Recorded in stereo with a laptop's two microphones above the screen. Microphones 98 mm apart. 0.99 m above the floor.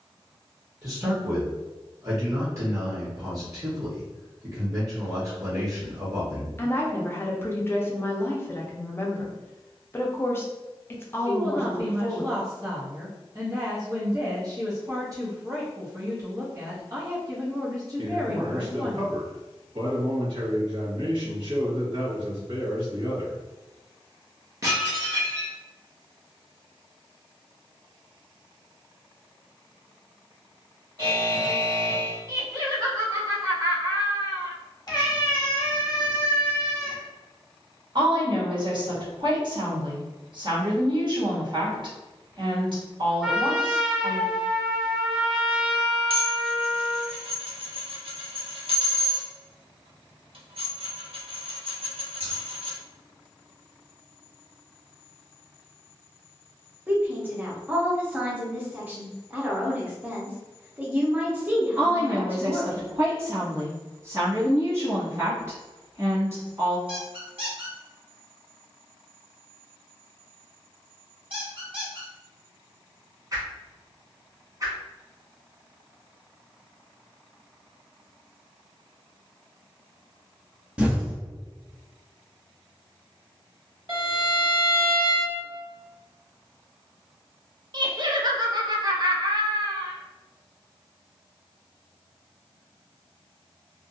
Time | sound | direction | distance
0.8 | a man speaking | 30° right (ahead or behind) | 0.8 m
6.6 | a woman speaking | 25° left (ahead or behind) | 0.5 m
11.2 | a woman speaking | 35° right (ahead or behind) | 1.1 m
18.0 | a man speaking | 65° right (ahead or behind) | 1.2 m
24.6 | dishes clattering | 30° right (ahead or behind) | 0.7 m
31.0 | a buzzer | 50° right (ahead or behind) | 1.5 m
32.3 | laughter | 35° right (ahead or behind) | 0.8 m
34.9 | a cat meowing | 35° left (ahead or behind) | 0.9 m
38.0 | a woman speaking | 50° right (ahead or behind) | 1.1 m
43.2 | a trumpet | 5° right (ahead or behind) | 0.5 m
46.1 | dishes clattering | 70° right (ahead or behind) | 0.7 m
52.2 | scissors | 70° right (ahead or behind) | 1.8 m
56.9 | a woman speaking | 15° right (ahead or behind) | 0.7 m
61.8 | a woman speaking | 30° right (ahead or behind) | 1.3 m
66.9 | a squeak | 70° right (ahead or behind) | 1.8 m
73.3 | a whoosh | 35° right (ahead or behind) | 0.9 m
80.8 | an explosion | 10° right (ahead or behind) | 0.7 m
83.9 | a violin | 50° right (ahead or behind) | 1.0 m
87.7 | laughter | 45° right (ahead or behind) | 0.6 m